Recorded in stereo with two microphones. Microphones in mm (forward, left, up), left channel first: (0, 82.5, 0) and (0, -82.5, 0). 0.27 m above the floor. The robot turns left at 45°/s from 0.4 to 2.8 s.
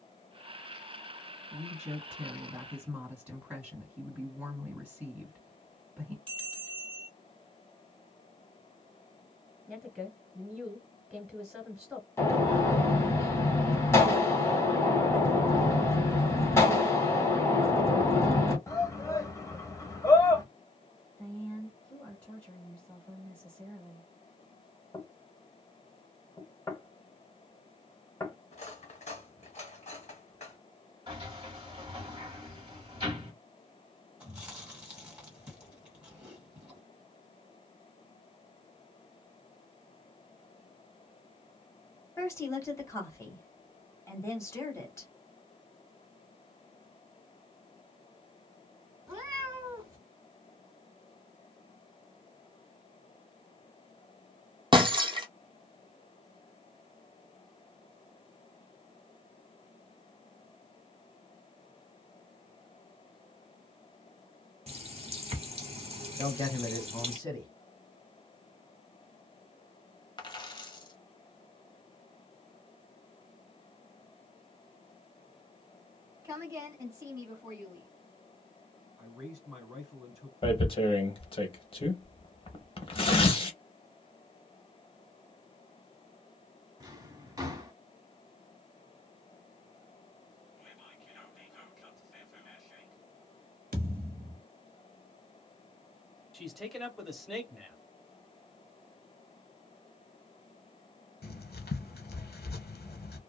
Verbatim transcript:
We joked Terry about his modest impression that he would be warmly received, but he... Netteke, the mule, came to a sudden stop. Oh! Diane, you are torturing yourself unnecessarily. First he looked at the coffee, and then stirred it. Don't get him at his home city. Come again and see me before you leave. I raised my rifle and took... Paper tearing, take two. She's taken up with a snake now.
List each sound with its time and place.
1.5 s a woman speaking: 105° right, 2 m; by 6.2 s 165° right, 2 m
6.3 s a bell: 5° left (ahead or behind), 1.9 m
9.7 s a woman speaking: centre (ahead or behind), 1.2 m
12.2 s a gunshot: 15° left (ahead or behind), 1.4 m
18.7 s a shout: 20° left (ahead or behind), 0.9 m
21.2 s a woman speaking: 10° left (ahead or behind), 1.1 m
24.9 s knocking: 20° left (ahead or behind), 0.7 m
28.5 s cutlery clinking: 45° left (ahead or behind), 1.3 m
31.1 s a sliding door: 30° right (ahead or behind), 1.6 m
34.2 s chewing: 5° right (ahead or behind), 2.0 m
42.2 s a woman speaking: 15° left (ahead or behind), 1.4 m
49.1 s a cat meowing: 20° right (ahead or behind), 1.6 m
54.7 s breaking glass: 30° right (ahead or behind), 0.6 m
64.7 s a running tap: 35° right (ahead or behind), 1.0 m
66.2 s a man speaking: 20° left (ahead or behind), 1.5 m
70.2 s a dropped coin: 25° left (ahead or behind), 0.7 m
76.2 s a woman speaking: 15° right (ahead or behind), 1.6 m
79.0 s a man speaking: 5° right (ahead or behind), 1.8 m
80.4 s tearing paper: 35° left (ahead or behind), 0.8 m
86.8 s a drawer: 20° right (ahead or behind), 0.8 m
90.6 s whispering: centre (ahead or behind), 1.8 m
93.7 s a thud: 65° right (ahead or behind), 1.0 m
96.3 s a man speaking: centre (ahead or behind), 1.0 m
101.2 s writing: 70° left (ahead or behind), 0.6 m